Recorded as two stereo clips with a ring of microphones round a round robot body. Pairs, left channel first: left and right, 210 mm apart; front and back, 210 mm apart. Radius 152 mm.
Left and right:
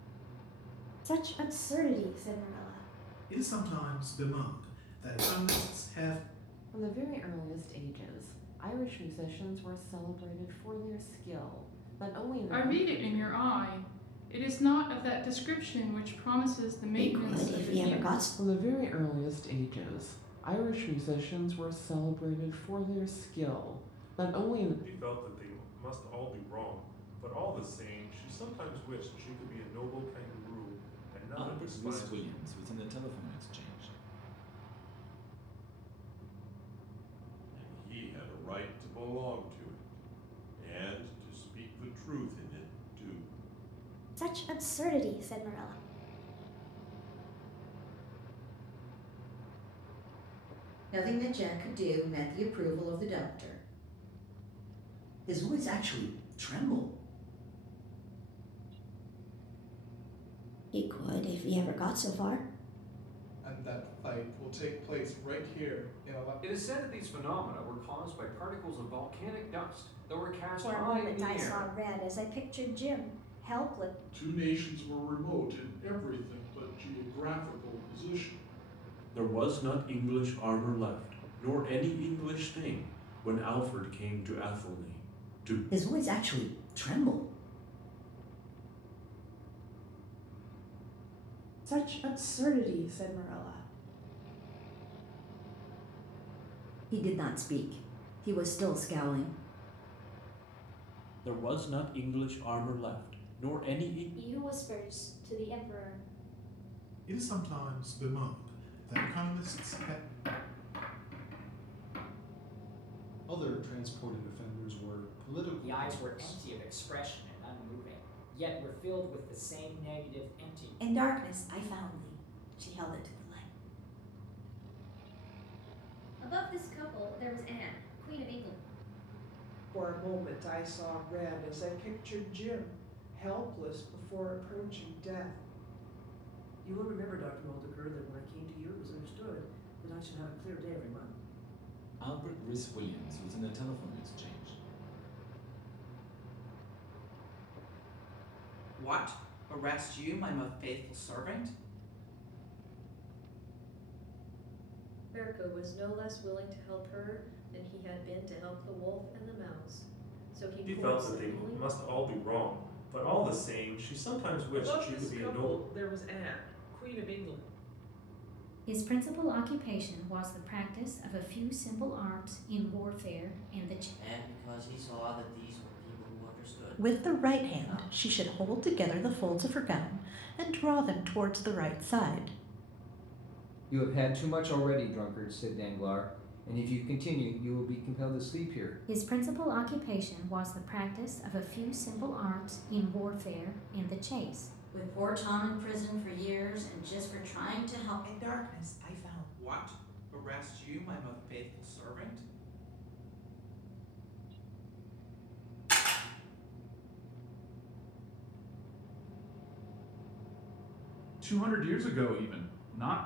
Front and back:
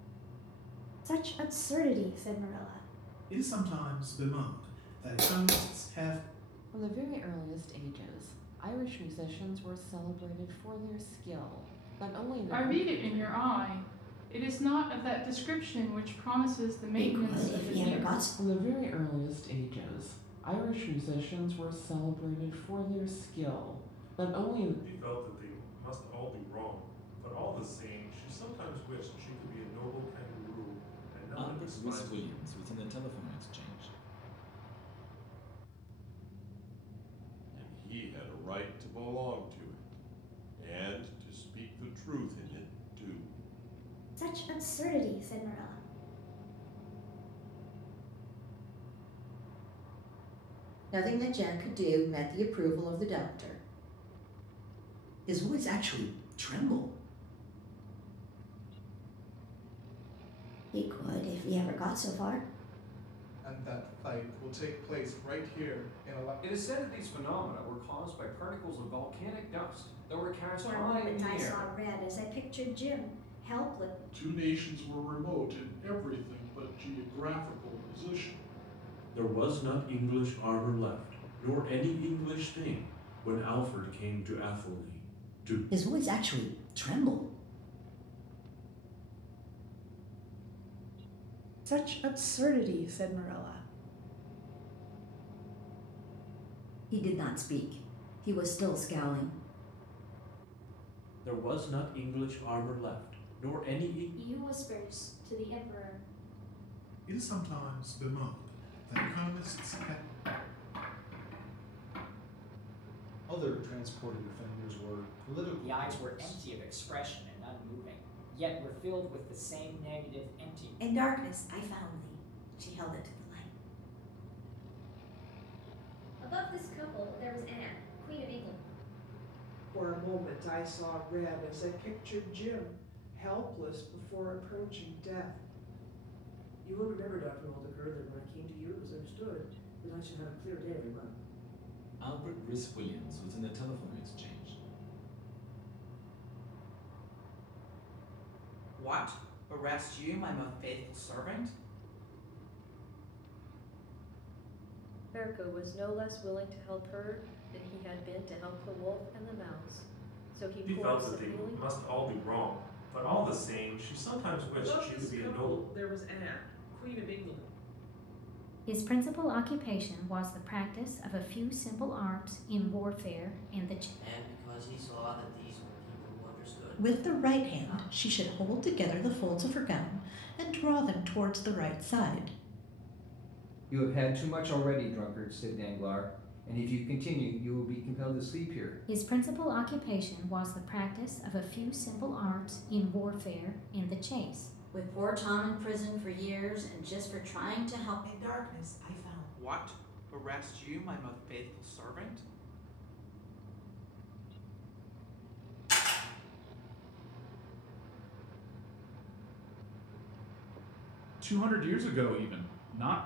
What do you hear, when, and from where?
1.1 s a woman speaking: 60° left, 0.6 m; by 2.8 s 135° right, 1.2 m
3.3 s a man speaking: 120° left, 1.0 m
5.2 s writing: 140° right, 0.8 m
6.7 s a woman speaking: 150° left, 0.5 m
12.5 s a woman speaking: 95° left, 0.8 m
17.0 s a woman speaking: 10° left, 1.1 m
18.4 s a woman speaking: 40° left, 0.5 m
24.8 s a man speaking: 5° left, 2 m
31.4 s a man speaking: 50° right, 0.7 m
37.5 s a man speaking: 150° right, 0.7 m
44.2 s a woman speaking: straight ahead, 0.8 m
50.9 s a woman speaking: 115° right, 1.2 m
55.3 s a man speaking: 160° right, 1.0 m
60.7 s a woman speaking: 60° left, 0.6 m
63.4 s a woman speaking: 30° left, 1.9 m
66.4 s a man speaking: 10° right, 2 m
70.6 s a woman speaking: 15° right, 1.1 m
74.0 s a man speaking: 130° left, 1.5 m
79.2 s a man speaking: straight ahead, 2 m
85.7 s a man speaking: 150° left, 0.5 m
91.7 s a woman speaking: 165° right, 0.7 m
96.9 s a woman speaking: 15° right, 0.6 m
101.2 s a man speaking: 30° left, 0.8 m
104.2 s a woman speaking: 30° left, 1.9 m
107.1 s a man speaking: 30° right, 1.8 m
109.0 s typing on a keyboard: 40° left, 2 m
113.3 s a man speaking: 50° left, 1.2 m
115.6 s a man speaking: 125° left, 1.0 m
120.8 s a woman speaking: 30° right, 1.3 m
126.2 s a woman speaking: 50° left, 2.0 m
129.7 s a woman speaking: straight ahead, 1.9 m
136.6 s a man speaking: straight ahead, 1.7 m
142.0 s a man speaking: 25° left, 1.4 m
148.8 s a woman speaking: 45° left, 1.4 m
155.1 s a woman speaking: 80° right, 0.9 m
160.7 s a man speaking: 40° left, 2.5 m
164.5 s a woman speaking: 5° left, 2.5 m
168.7 s a woman speaking: 80° right, 0.8 m
174.0 s a man speaking: 55° left, 1.7 m
176.8 s a woman speaking: 15° right, 0.7 m
183.7 s a man speaking: 70° left, 0.6 m
188.9 s a woman speaking: 35° right, 0.6 m
194.7 s a woman speaking: 110° left, 1.3 m
198.0 s a woman speaking: 35° left, 2 m
199.4 s a woman speaking: 95° right, 0.9 m
205.7 s a camera shutter: 5° left, 1.7 m
211.2 s a man speaking: 175° right, 0.6 m